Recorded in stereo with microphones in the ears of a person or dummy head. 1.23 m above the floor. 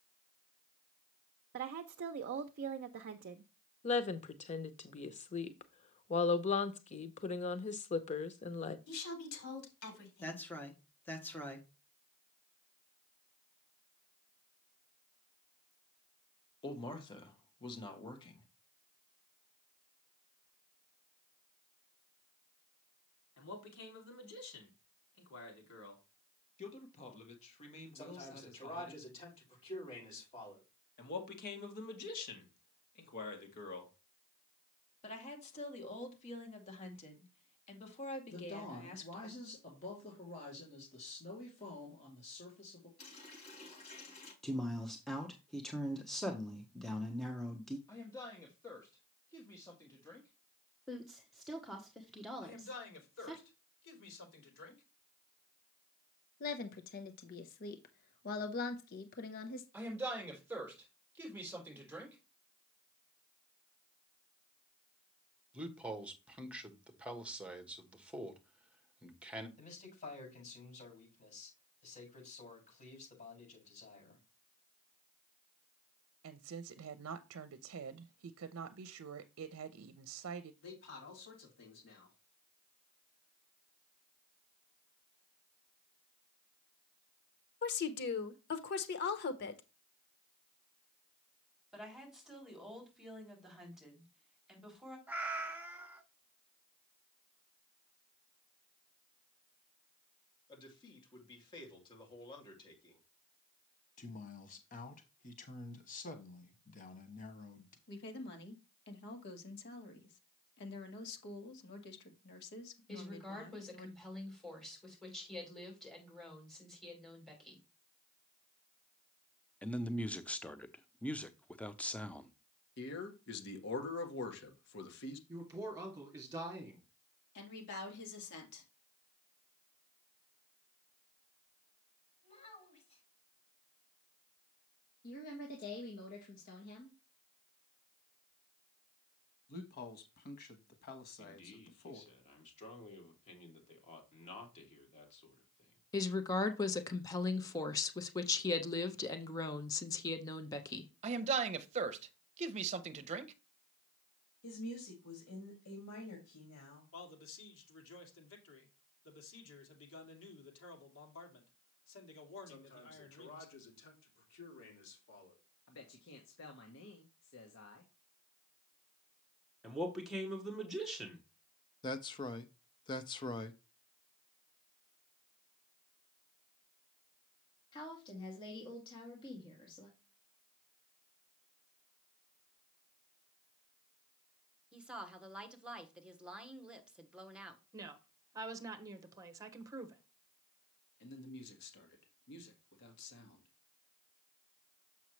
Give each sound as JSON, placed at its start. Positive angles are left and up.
{"t": 1.5, "sound": "a woman speaking", "side_deg": -50, "distance_m": 0.5}
{"t": 3.8, "sound": "a woman speaking", "side_deg": 40, "distance_m": 0.7}
{"t": 8.9, "sound": "a woman speaking", "side_deg": 85, "distance_m": 3.0}
{"t": 10.2, "sound": "a man speaking", "side_deg": 10, "distance_m": 1.5}
{"t": 16.6, "sound": "a man speaking", "side_deg": 25, "distance_m": 1.5}
{"t": 23.4, "sound": "a man speaking", "side_deg": 80, "distance_m": 2.5}
{"t": 26.6, "sound": "a man speaking", "side_deg": 35, "distance_m": 1.4}
{"t": 27.9, "sound": "a man speaking", "side_deg": 30, "distance_m": 7.0}
{"t": 31.0, "sound": "a man speaking", "side_deg": 50, "distance_m": 2.5}
{"t": 35.0, "sound": "a woman speaking", "side_deg": 40, "distance_m": 2.0}
{"t": 38.3, "sound": "a man speaking", "side_deg": 40, "distance_m": 2.5}
{"t": 43.0, "sound": "a running tap", "side_deg": 40, "distance_m": 6.0}
{"t": 44.4, "sound": "a man speaking", "side_deg": 0, "distance_m": 0.8}
{"t": 47.9, "sound": "a man speaking", "side_deg": 15, "distance_m": 1.4}
{"t": 50.9, "sound": "a woman speaking", "side_deg": 0, "distance_m": 1.0}
{"t": 52.4, "sound": "a man speaking", "side_deg": 80, "distance_m": 4.0}
{"t": 56.4, "sound": "a woman speaking", "side_deg": 50, "distance_m": 0.8}
{"t": 59.7, "sound": "a man speaking", "side_deg": -10, "distance_m": 4.0}
{"t": 65.5, "sound": "a man speaking", "side_deg": -10, "distance_m": 1.3}
{"t": 69.6, "sound": "a man speaking", "side_deg": 40, "distance_m": 6.5}
{"t": 76.2, "sound": "a woman speaking", "side_deg": -75, "distance_m": 0.6}
{"t": 80.6, "sound": "a man speaking", "side_deg": 85, "distance_m": 4.0}
{"t": 87.6, "sound": "a woman speaking", "side_deg": 60, "distance_m": 1.0}
{"t": 91.7, "sound": "a woman speaking", "side_deg": -5, "distance_m": 3.0}
{"t": 95.1, "sound": "a cat meowing", "side_deg": -5, "distance_m": 0.5}
{"t": 100.5, "sound": "a man speaking", "side_deg": 25, "distance_m": 2.5}
{"t": 104.0, "sound": "a man speaking", "side_deg": 40, "distance_m": 1.2}
{"t": 107.9, "sound": "a woman speaking", "side_deg": 60, "distance_m": 1.7}
{"t": 112.9, "sound": "a woman speaking", "side_deg": 0, "distance_m": 3.5}
{"t": 119.6, "sound": "a man speaking", "side_deg": 5, "distance_m": 0.6}
{"t": 122.8, "sound": "a man speaking", "side_deg": 60, "distance_m": 1.6}
{"t": 125.3, "sound": "a man speaking", "side_deg": -20, "distance_m": 2.0}
{"t": 127.3, "sound": "a woman speaking", "side_deg": 60, "distance_m": 3.0}
{"t": 132.2, "sound": "a child speaking", "side_deg": 35, "distance_m": 7.0}
{"t": 135.0, "sound": "a woman speaking", "side_deg": 50, "distance_m": 1.8}
{"t": 139.5, "sound": "a man speaking", "side_deg": 50, "distance_m": 1.2}
{"t": 141.2, "sound": "a man speaking", "side_deg": 35, "distance_m": 2.5}
{"t": 145.9, "sound": "a woman speaking", "side_deg": 20, "distance_m": 0.6}
{"t": 151.0, "sound": "a man speaking", "side_deg": -40, "distance_m": 0.9}
{"t": 154.4, "sound": "a woman speaking", "side_deg": 80, "distance_m": 2.0}
{"t": 156.9, "sound": "a man speaking", "side_deg": 75, "distance_m": 2.5}
{"t": 162.5, "sound": "a man speaking", "side_deg": 65, "distance_m": 3.5}
{"t": 165.7, "sound": "a man speaking", "side_deg": 70, "distance_m": 1.3}
{"t": 169.6, "sound": "a man speaking", "side_deg": 0, "distance_m": 1.1}
{"t": 171.8, "sound": "a man speaking", "side_deg": 20, "distance_m": 0.5}
{"t": 177.7, "sound": "a woman speaking", "side_deg": 25, "distance_m": 2.0}
{"t": 184.7, "sound": "a woman speaking", "side_deg": -5, "distance_m": 1.2}
{"t": 187.7, "sound": "a woman speaking", "side_deg": -20, "distance_m": 1.1}
{"t": 191.0, "sound": "a man speaking", "side_deg": 65, "distance_m": 1.8}